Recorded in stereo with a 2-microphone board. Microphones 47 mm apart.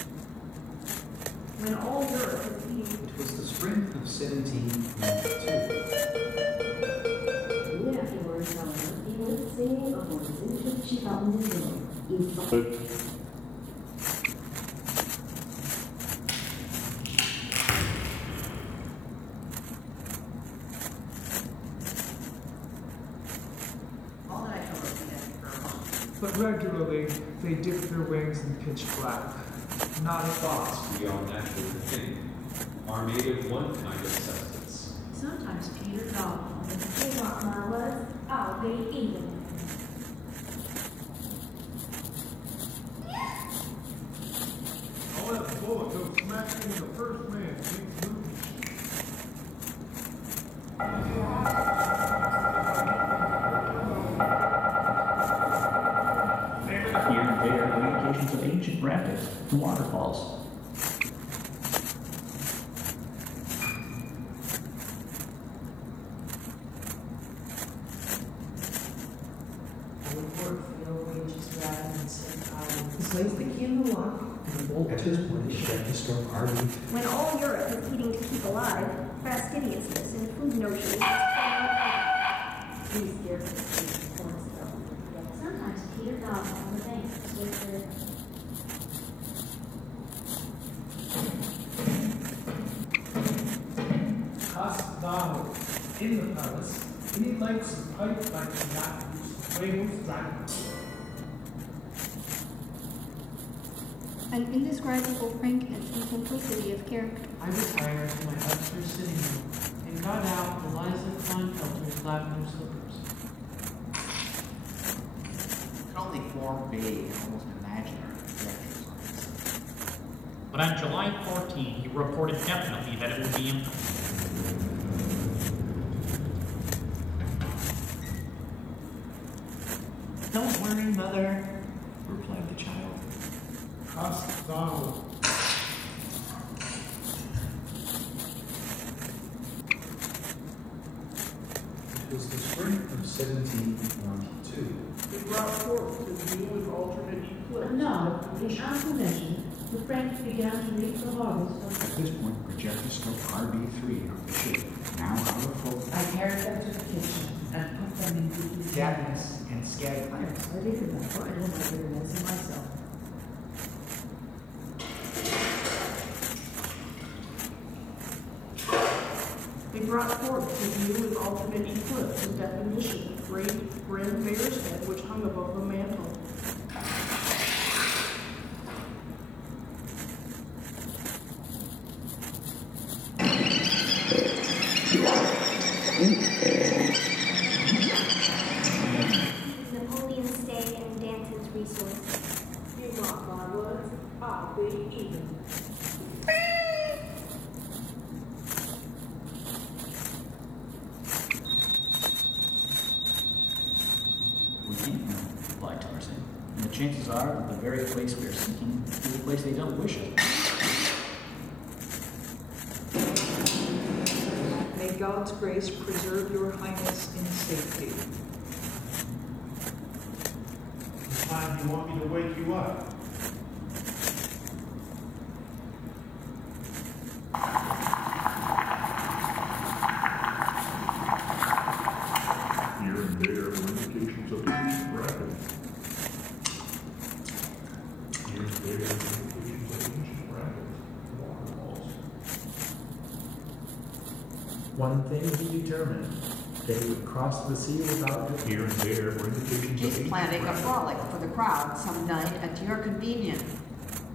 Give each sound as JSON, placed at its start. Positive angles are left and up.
{"t": 1.6, "sound": "a woman speaking", "side_deg": -45, "distance_m": 2.0}
{"t": 3.0, "sound": "a man speaking", "side_deg": -30, "distance_m": 1.7}
{"t": 5.0, "sound": "a ringtone", "side_deg": 35, "distance_m": 3.0}
{"t": 7.7, "sound": "a woman speaking", "side_deg": -20, "distance_m": 4.0}
{"t": 10.8, "sound": "a woman speaking", "side_deg": 25, "distance_m": 1.8}
{"t": 12.5, "sound": "hammering", "side_deg": -40, "distance_m": 1.6}
{"t": 16.3, "sound": "a crack", "side_deg": 60, "distance_m": 1.7}
{"t": 17.7, "sound": "an explosion", "side_deg": -50, "distance_m": 1.3}
{"t": 24.3, "sound": "a man speaking", "side_deg": 50, "distance_m": 2.5}
{"t": 26.2, "sound": "a woman speaking", "side_deg": 0, "distance_m": 1.3}
{"t": 30.4, "sound": "a man speaking", "side_deg": -5, "distance_m": 5.0}
{"t": 35.1, "sound": "a woman speaking", "side_deg": -15, "distance_m": 2.0}
{"t": 37.0, "sound": "a woman speaking", "side_deg": -35, "distance_m": 4.5}
{"t": 43.0, "sound": "a gasp", "side_deg": -15, "distance_m": 1.6}
{"t": 45.1, "sound": "a man speaking", "side_deg": -45, "distance_m": 1.7}
{"t": 48.6, "sound": "a finger snap", "side_deg": 10, "distance_m": 0.8}
{"t": 50.8, "sound": "tapping", "side_deg": 25, "distance_m": 1.9}
{"t": 57.1, "sound": "a man speaking", "side_deg": 15, "distance_m": 1.1}
{"t": 63.6, "sound": "a piano", "side_deg": -40, "distance_m": 5.0}
{"t": 70.0, "sound": "a woman speaking", "side_deg": 0, "distance_m": 4.5}
{"t": 73.0, "sound": "a woman speaking", "side_deg": 35, "distance_m": 2.5}
{"t": 74.9, "sound": "a man speaking", "side_deg": 35, "distance_m": 3.0}
{"t": 76.9, "sound": "a woman speaking", "side_deg": 45, "distance_m": 1.5}
{"t": 81.0, "sound": "a scream", "side_deg": 40, "distance_m": 1.9}
{"t": 82.9, "sound": "a woman speaking", "side_deg": -10, "distance_m": 4.5}
{"t": 85.3, "sound": "a woman speaking", "side_deg": -25, "distance_m": 5.0}
{"t": 91.1, "sound": "a rattle", "side_deg": 0, "distance_m": 5.0}
{"t": 94.5, "sound": "a man speaking", "side_deg": -35, "distance_m": 4.5}
{"t": 100.5, "sound": "a chime", "side_deg": 5, "distance_m": 4.5}
{"t": 104.3, "sound": "a woman speaking", "side_deg": 5, "distance_m": 1.1}
{"t": 107.4, "sound": "a woman speaking", "side_deg": 20, "distance_m": 1.5}
{"t": 113.9, "sound": "a splash", "side_deg": -40, "distance_m": 0.8}
{"t": 115.9, "sound": "a man speaking", "side_deg": -10, "distance_m": 1.4}
{"t": 120.5, "sound": "a man speaking", "side_deg": -5, "distance_m": 1.5}
{"t": 123.8, "sound": "a sliding door", "side_deg": 5, "distance_m": 1.7}
{"t": 130.3, "sound": "a man speaking", "side_deg": 50, "distance_m": 1.4}
{"t": 133.9, "sound": "a man speaking", "side_deg": 35, "distance_m": 2.5}
{"t": 135.2, "sound": "a splash", "side_deg": -10, "distance_m": 2.5}
{"t": 141.9, "sound": "a man speaking", "side_deg": 65, "distance_m": 4.0}
{"t": 145.1, "sound": "a woman speaking", "side_deg": 30, "distance_m": 2.5}
{"t": 147.6, "sound": "a woman speaking", "side_deg": 20, "distance_m": 2.5}
{"t": 151.8, "sound": "a man speaking", "side_deg": 30, "distance_m": 1.5}
{"t": 155.9, "sound": "a woman speaking", "side_deg": 55, "distance_m": 3.0}
{"t": 158.7, "sound": "a man speaking", "side_deg": -35, "distance_m": 1.5}
{"t": 160.1, "sound": "a man speaking", "side_deg": 45, "distance_m": 1.7}
{"t": 164.8, "sound": "cutlery clinking", "side_deg": 35, "distance_m": 2.5}
{"t": 169.7, "sound": "a woman speaking", "side_deg": -25, "distance_m": 1.4}
{"t": 176.7, "sound": "tearing paper", "side_deg": -5, "distance_m": 4.5}
{"t": 183.2, "sound": "a bird", "side_deg": 20, "distance_m": 1.0}
{"t": 189.4, "sound": "a woman speaking", "side_deg": -15, "distance_m": 1.3}
{"t": 192.7, "sound": "a woman speaking", "side_deg": 65, "distance_m": 4.0}
{"t": 196.0, "sound": "a cat meowing", "side_deg": -65, "distance_m": 0.8}
{"t": 201.4, "sound": "an alarm", "side_deg": 65, "distance_m": 3.5}
{"t": 204.6, "sound": "a man speaking", "side_deg": -10, "distance_m": 1.3}
{"t": 210.2, "sound": "a drill", "side_deg": -10, "distance_m": 1.5}
{"t": 212.9, "sound": "knocking", "side_deg": 20, "distance_m": 1.2}
{"t": 214.8, "sound": "a woman speaking", "side_deg": 10, "distance_m": 1.7}
{"t": 221.1, "sound": "a man speaking", "side_deg": 35, "distance_m": 3.5}
{"t": 227.3, "sound": "boiling", "side_deg": 30, "distance_m": 0.7}
{"t": 232.8, "sound": "a man speaking", "side_deg": 50, "distance_m": 1.9}
{"t": 234.5, "sound": "dishes clattering", "side_deg": 60, "distance_m": 1.5}
{"t": 236.4, "sound": "a splash", "side_deg": 5, "distance_m": 0.8}
{"t": 238.2, "sound": "a man speaking", "side_deg": 10, "distance_m": 4.0}
{"t": 244.8, "sound": "a man speaking", "side_deg": 50, "distance_m": 1.9}
{"t": 248.4, "sound": "a man speaking", "side_deg": -35, "distance_m": 1.3}
{"t": 249.8, "sound": "a woman speaking", "side_deg": -25, "distance_m": 1.2}